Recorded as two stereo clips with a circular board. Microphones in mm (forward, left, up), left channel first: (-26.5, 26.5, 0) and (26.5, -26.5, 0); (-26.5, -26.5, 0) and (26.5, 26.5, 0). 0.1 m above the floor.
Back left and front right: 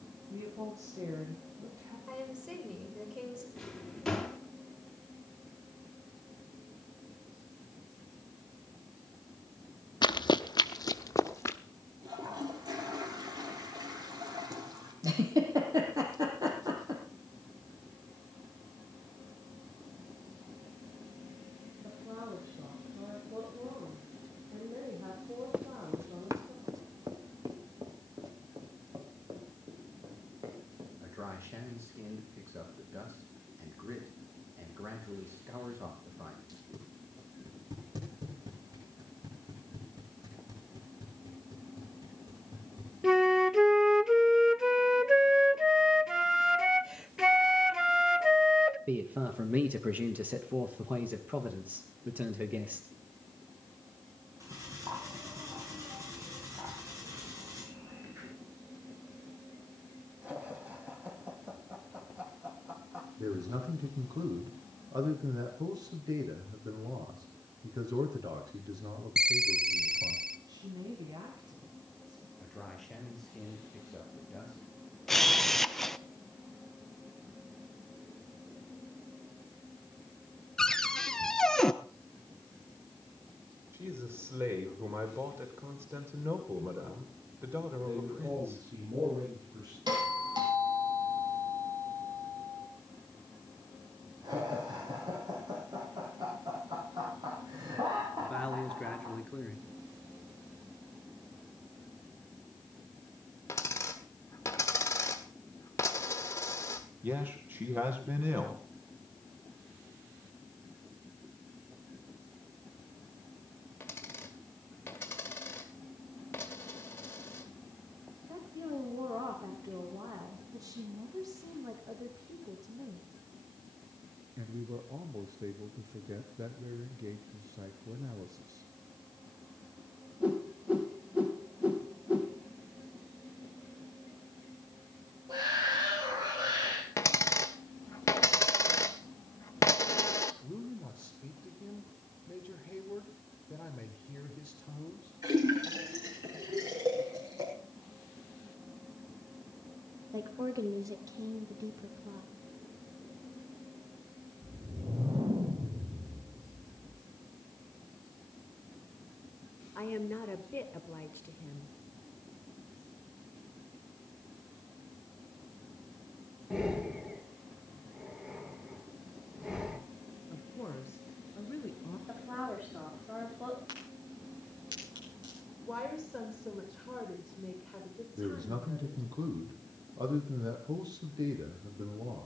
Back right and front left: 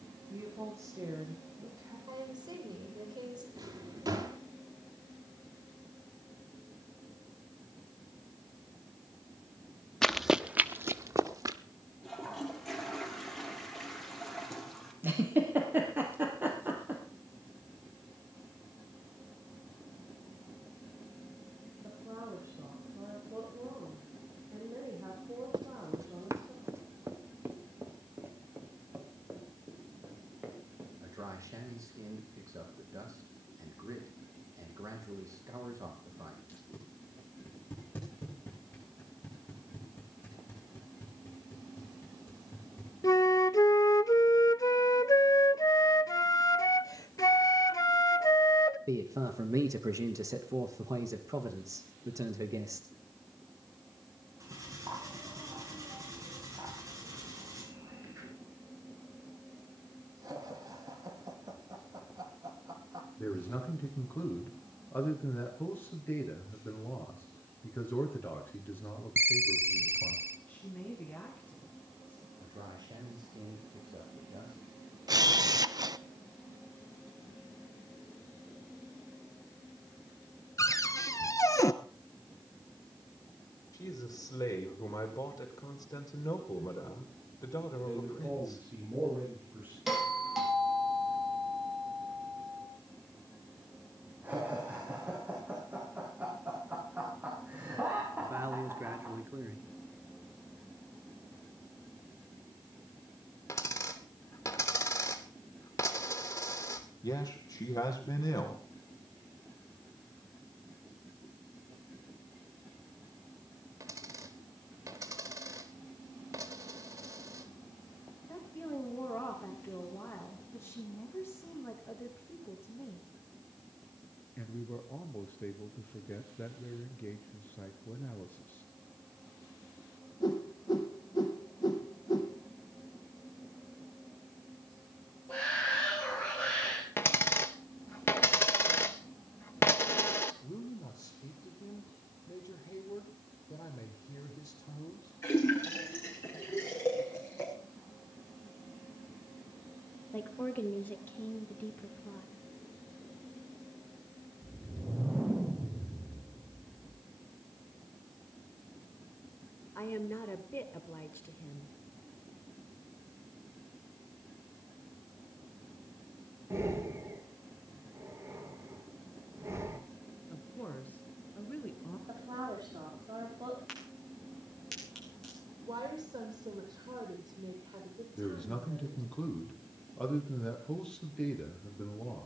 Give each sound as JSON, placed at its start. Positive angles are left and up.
{"t": 0.3, "sound": "a woman speaking", "azimuth_deg": 0, "distance_m": 10.0}
{"t": 2.1, "sound": "a woman speaking", "azimuth_deg": 35, "distance_m": 6.0}
{"t": 3.6, "sound": "a drawer", "azimuth_deg": 55, "distance_m": 1.9}
{"t": 10.0, "sound": "running footsteps", "azimuth_deg": 145, "distance_m": 0.8}
{"t": 12.0, "sound": "a toilet flushing", "azimuth_deg": -50, "distance_m": 3.0}
{"t": 15.0, "sound": "a giggle", "azimuth_deg": -15, "distance_m": 4.0}
{"t": 21.8, "sound": "a woman speaking", "azimuth_deg": -5, "distance_m": 5.5}
{"t": 25.5, "sound": "running footsteps", "azimuth_deg": 30, "distance_m": 0.9}
{"t": 31.0, "sound": "a man speaking", "azimuth_deg": 10, "distance_m": 4.5}
{"t": 36.5, "sound": "tape being pulled", "azimuth_deg": -70, "distance_m": 7.5}
{"t": 43.0, "sound": "a flute", "azimuth_deg": -125, "distance_m": 0.5}
{"t": 48.9, "sound": "a man speaking", "azimuth_deg": 20, "distance_m": 2.5}
{"t": 54.4, "sound": "cutlery clinking", "azimuth_deg": 5, "distance_m": 7.5}
{"t": 60.2, "sound": "laughter", "azimuth_deg": 25, "distance_m": 4.0}
{"t": 63.2, "sound": "a man speaking", "azimuth_deg": -70, "distance_m": 5.5}
{"t": 69.2, "sound": "a ringtone", "azimuth_deg": 30, "distance_m": 0.7}
{"t": 70.5, "sound": "a woman speaking", "azimuth_deg": -65, "distance_m": 6.5}
{"t": 72.4, "sound": "a man speaking", "azimuth_deg": 50, "distance_m": 7.0}
{"t": 75.1, "sound": "a camera shutter", "azimuth_deg": 50, "distance_m": 0.6}
{"t": 80.6, "sound": "a cupboard door", "azimuth_deg": -145, "distance_m": 0.9}
{"t": 83.7, "sound": "a man speaking", "azimuth_deg": -100, "distance_m": 4.5}
{"t": 87.8, "sound": "a man speaking", "azimuth_deg": -15, "distance_m": 8.0}
{"t": 89.9, "sound": "a doorbell", "azimuth_deg": -40, "distance_m": 6.5}
{"t": 94.2, "sound": "laughter", "azimuth_deg": -20, "distance_m": 7.0}
{"t": 98.2, "sound": "a man speaking", "azimuth_deg": 70, "distance_m": 1.7}
{"t": 103.5, "sound": "a dropped coin", "azimuth_deg": -175, "distance_m": 1.5}
{"t": 107.0, "sound": "a man speaking", "azimuth_deg": -105, "distance_m": 3.5}
{"t": 113.8, "sound": "a dropped coin", "azimuth_deg": 80, "distance_m": 1.6}
{"t": 118.3, "sound": "a woman speaking", "azimuth_deg": -80, "distance_m": 5.5}
{"t": 124.4, "sound": "a man speaking", "azimuth_deg": -75, "distance_m": 2.5}
{"t": 130.2, "sound": "a whoosh", "azimuth_deg": -115, "distance_m": 3.5}
{"t": 135.3, "sound": "a shout", "azimuth_deg": -60, "distance_m": 5.0}
{"t": 137.0, "sound": "a dropped coin", "azimuth_deg": 175, "distance_m": 0.8}
{"t": 140.4, "sound": "a man speaking", "azimuth_deg": -155, "distance_m": 3.0}
{"t": 145.2, "sound": "a splash", "azimuth_deg": -75, "distance_m": 5.0}
{"t": 150.1, "sound": "a woman speaking", "azimuth_deg": -75, "distance_m": 2.5}
{"t": 154.4, "sound": "a whoosh", "azimuth_deg": -30, "distance_m": 0.8}
{"t": 159.8, "sound": "a woman speaking", "azimuth_deg": -170, "distance_m": 2.0}
{"t": 166.5, "sound": "breathing", "azimuth_deg": 30, "distance_m": 1.8}
{"t": 170.3, "sound": "a woman speaking", "azimuth_deg": 170, "distance_m": 2.0}
{"t": 172.1, "sound": "a woman speaking", "azimuth_deg": 30, "distance_m": 6.0}
{"t": 173.7, "sound": "a crack", "azimuth_deg": -50, "distance_m": 7.0}
{"t": 175.6, "sound": "a woman speaking", "azimuth_deg": 40, "distance_m": 4.5}
{"t": 178.2, "sound": "a man speaking", "azimuth_deg": -55, "distance_m": 3.5}